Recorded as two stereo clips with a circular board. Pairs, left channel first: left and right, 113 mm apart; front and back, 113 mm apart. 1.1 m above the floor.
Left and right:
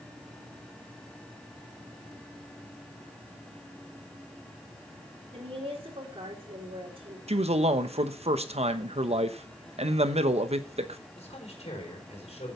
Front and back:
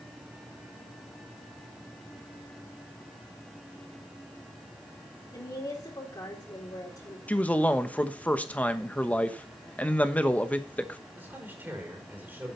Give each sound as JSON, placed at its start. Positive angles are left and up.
{"t": 5.3, "sound": "a woman speaking", "azimuth_deg": -55, "distance_m": 3.5}
{"t": 7.3, "sound": "a man speaking", "azimuth_deg": -75, "distance_m": 1.0}
{"t": 11.2, "sound": "a man speaking", "azimuth_deg": 110, "distance_m": 4.0}